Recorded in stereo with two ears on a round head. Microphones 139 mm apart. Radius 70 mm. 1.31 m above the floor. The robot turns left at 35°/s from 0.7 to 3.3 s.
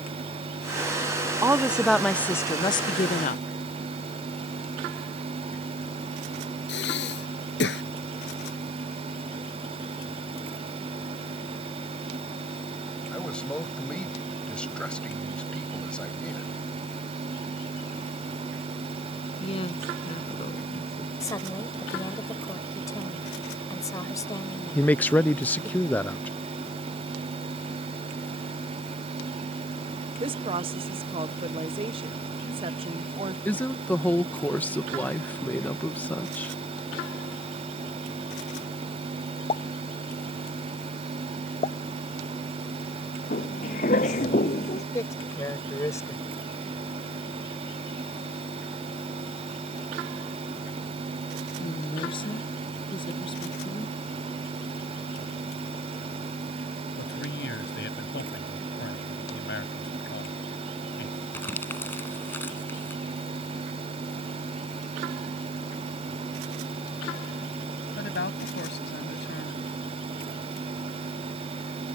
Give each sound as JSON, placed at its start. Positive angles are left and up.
{"t": 1.4, "sound": "a woman speaking", "azimuth_deg": -160}
{"t": 6.7, "sound": "breathing", "side_deg": 80}
{"t": 13.1, "sound": "a man speaking", "side_deg": 5}
{"t": 19.4, "sound": "a woman speaking", "side_deg": 40}
{"t": 21.2, "sound": "a woman speaking", "side_deg": 20}
{"t": 24.8, "sound": "a man speaking", "side_deg": 10}
{"t": 30.2, "sound": "a woman speaking", "side_deg": -35}
{"t": 33.5, "sound": "a woman speaking", "side_deg": 10}
{"t": 39.5, "sound": "a pop", "side_deg": 40}
{"t": 43.3, "sound": "footsteps", "side_deg": 50}
{"t": 44.9, "sound": "a man speaking", "side_deg": 20}
{"t": 51.6, "sound": "a woman speaking", "side_deg": 35}
{"t": 57.0, "sound": "a man speaking", "side_deg": 75}
{"t": 61.3, "sound": "crumpling", "side_deg": 15}
{"t": 68.0, "sound": "a woman speaking", "side_deg": 85}